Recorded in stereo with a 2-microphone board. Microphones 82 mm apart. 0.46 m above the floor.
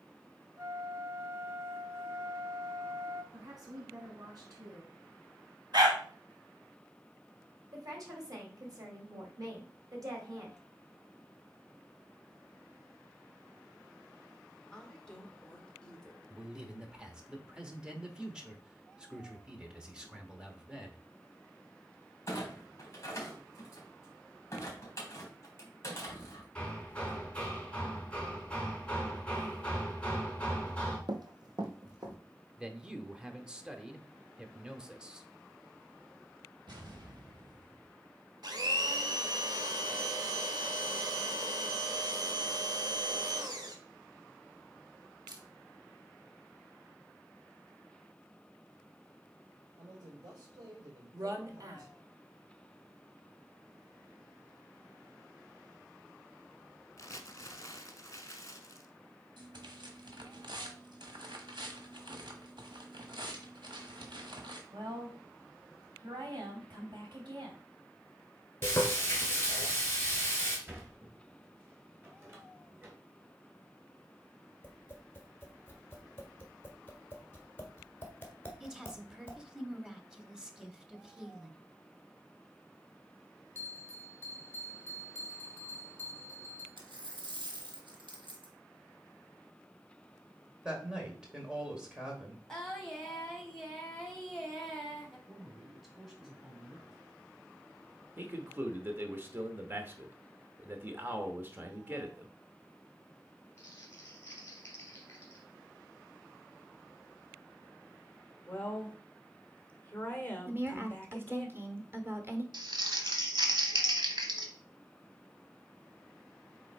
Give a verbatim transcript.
Perhaps we'd better wash too. The French have a saying concerning mort main, the dead hand. I don't want either. We'll live in the past, the present, and the future, Scrooge repeated as he scrambled out of bed. Then you haven't studied hypnosis. Run at. Well, here I am. Come back again. It has a perfectly miraculous gift of healing. That night in Olive's cabin. Oh yeah, yeah, yeah. He concluded that they were still in the basket, and that the owl was trying to get at them. Well, here I am. The mere act of thinking about any...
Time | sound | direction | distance
0.6 | a flute | 35° right (ahead or behind) | 1.0 m
3.3 | a woman speaking | 55° right (ahead or behind) | 3.5 m
5.7 | a dog barking | 65° right (ahead or behind) | 1.5 m
7.7 | a woman speaking | 55° right (ahead or behind) | 2 m
14.7 | a woman speaking | 10° left (ahead or behind) | 1.6 m
16.3 | a man speaking | 10° right (ahead or behind) | 1.1 m
22.3 | a clunk | 35° left (ahead or behind) | 3.5 m
26.6 | hammering | 15° left (ahead or behind) | 4 m
31.1 | running footsteps | 60° right (ahead or behind) | 0.9 m
32.6 | a man speaking | 10° right (ahead or behind) | 0.8 m
36.7 | an explosion | 70° right (ahead or behind) | 2 m
38.4 | a blender | 60° right (ahead or behind) | 1.0 m
45.3 | a camera shutter | 65° right (ahead or behind) | 1.0 m
49.8 | a man speaking | 55° right (ahead or behind) | 1.8 m
51.1 | a woman speaking | 50° right (ahead or behind) | 1.6 m
57.0 | crumpling | 45° left (ahead or behind) | 0.9 m
59.4 | tearing paper | 75° right (ahead or behind) | 1.4 m
64.7 | a woman speaking | 65° right (ahead or behind) | 3 m
68.6 | frying | 30° left (ahead or behind) | 2.5 m
70.7 | a sliding door | 30° right (ahead or behind) | 2 m
74.6 | tapping | 30° left (ahead or behind) | 1.4 m
78.6 | a woman speaking | 10° right (ahead or behind) | 1.0 m
83.5 | a bell | 30° left (ahead or behind) | 1.9 m
86.8 | a dropped coin | 75° right (ahead or behind) | 1.7 m
90.7 | a woman speaking | 10° right (ahead or behind) | 1.9 m
92.5 | singing | 10° left (ahead or behind) | 2 m
95.3 | a man speaking | centre (ahead or behind) | 3 m
98.2 | a man speaking | 25° right (ahead or behind) | 1.0 m
103.6 | crumpling | 35° left (ahead or behind) | 2.5 m
108.5 | a woman speaking | 25° left (ahead or behind) | 1.5 m
110.5 | a woman speaking | 30° right (ahead or behind) | 1.0 m
112.5 | crumpling | 70° right (ahead or behind) | 1.3 m